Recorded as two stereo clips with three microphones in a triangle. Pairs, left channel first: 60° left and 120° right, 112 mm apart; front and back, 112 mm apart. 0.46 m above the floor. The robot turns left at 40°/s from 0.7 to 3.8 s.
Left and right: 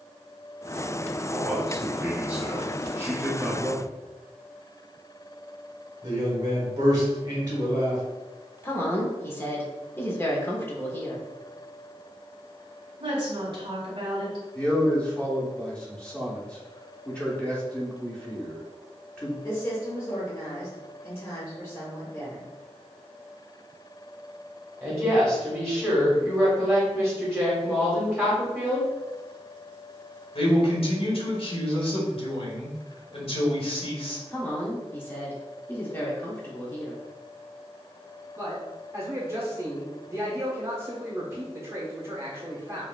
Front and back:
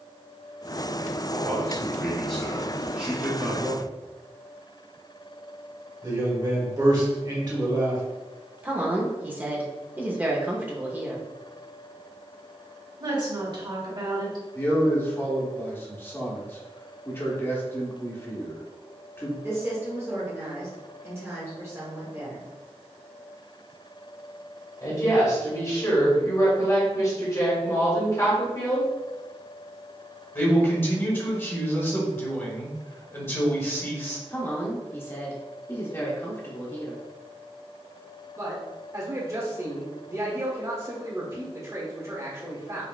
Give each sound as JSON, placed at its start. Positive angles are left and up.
{"t": 1.2, "sound": "a man speaking", "azimuth_deg": -45, "distance_m": 0.9}
{"t": 6.0, "sound": "a man speaking", "azimuth_deg": -155, "distance_m": 1.6}
{"t": 8.6, "sound": "a woman speaking", "azimuth_deg": 115, "distance_m": 0.9}
{"t": 13.0, "sound": "a woman speaking", "azimuth_deg": -150, "distance_m": 1.6}
{"t": 14.6, "sound": "a man speaking", "azimuth_deg": 5, "distance_m": 1.1}
{"t": 19.4, "sound": "a woman speaking", "azimuth_deg": 125, "distance_m": 1.7}
{"t": 24.8, "sound": "a woman speaking", "azimuth_deg": -25, "distance_m": 1.3}
{"t": 30.4, "sound": "a man speaking", "azimuth_deg": 65, "distance_m": 1.6}
{"t": 34.3, "sound": "a woman speaking", "azimuth_deg": 20, "distance_m": 0.7}
{"t": 38.4, "sound": "a man speaking", "azimuth_deg": -155, "distance_m": 1.3}